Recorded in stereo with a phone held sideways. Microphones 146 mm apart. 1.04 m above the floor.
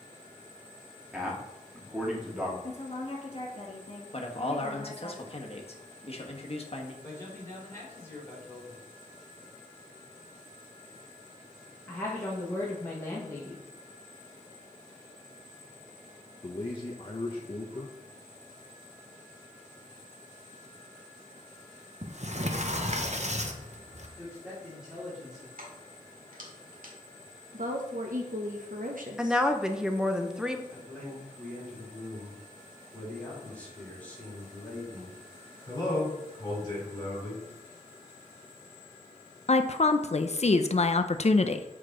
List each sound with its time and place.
1.1 s a man speaking: 5° right (ahead or behind), 2.5 m
2.6 s a woman speaking: 45° left (ahead or behind), 2.5 m
4.1 s a man speaking: 45° left (ahead or behind), 1.1 m
7.0 s a man speaking: 20° left (ahead or behind), 3.5 m
11.9 s a woman speaking: 20° left (ahead or behind), 1.5 m
16.4 s a man speaking: 35° left (ahead or behind), 0.7 m
22.0 s a sliding door: 50° right (ahead or behind), 0.7 m
24.2 s a man speaking: 5° right (ahead or behind), 2.5 m
25.6 s keys jangling: 75° right (ahead or behind), 1.8 m
27.5 s a woman speaking: 70° right (ahead or behind), 0.8 m
29.2 s a woman speaking: 5° right (ahead or behind), 0.7 m
30.7 s a man speaking: 10° left (ahead or behind), 3.5 m
35.7 s a man speaking: 30° left (ahead or behind), 3.5 m
39.5 s a woman speaking: 50° left (ahead or behind), 0.5 m